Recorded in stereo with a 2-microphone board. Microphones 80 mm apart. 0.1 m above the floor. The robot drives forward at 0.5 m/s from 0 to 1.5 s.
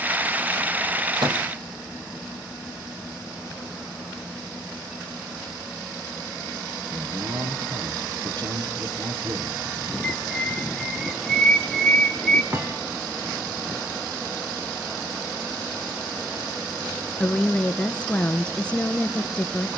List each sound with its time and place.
1.2 s a microwave: 70° right (ahead or behind), 3 m
6.9 s a man speaking: 65° right (ahead or behind), 4 m
10.0 s a bird: 10° left (ahead or behind), 1.1 m
12.5 s a thud: 30° right (ahead or behind), 5 m
17.2 s a woman speaking: 15° left (ahead or behind), 1.2 m